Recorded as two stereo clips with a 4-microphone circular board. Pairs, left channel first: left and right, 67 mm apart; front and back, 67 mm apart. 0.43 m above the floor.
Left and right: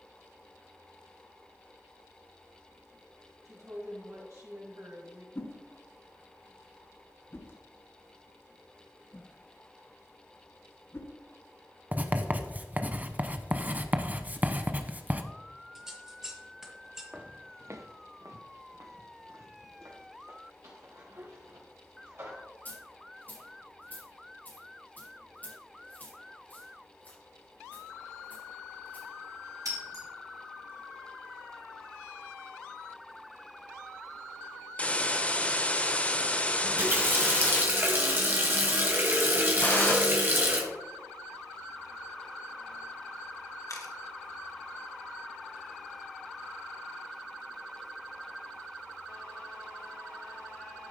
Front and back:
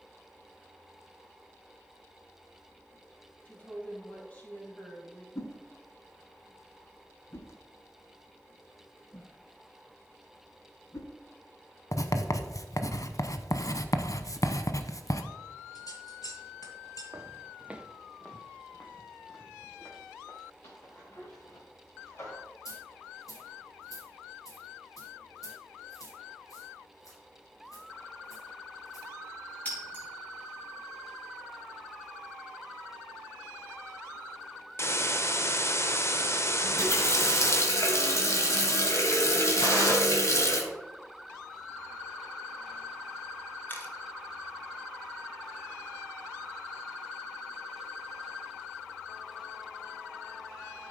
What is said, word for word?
Hogan watched you and heard.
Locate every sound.
3.5 s a woman speaking: 60° right, 2.5 m
5.3 s a whoosh: 40° left, 1.2 m
11.9 s writing: 25° right, 0.7 m
15.8 s scissors: 10° right, 1.4 m
17.1 s footsteps: 150° right, 0.7 m; by 22.4 s 45° right, 3.5 m
22.6 s a dropped coin: 30° left, 3 m
29.6 s breaking glass: 65° right, 2.5 m
34.8 s a hiss: 30° left, 0.7 m
36.6 s a running tap: 35° right, 1.8 m
39.6 s a gunshot: 35° left, 1.9 m
43.7 s a camera shutter: 60° left, 1.5 m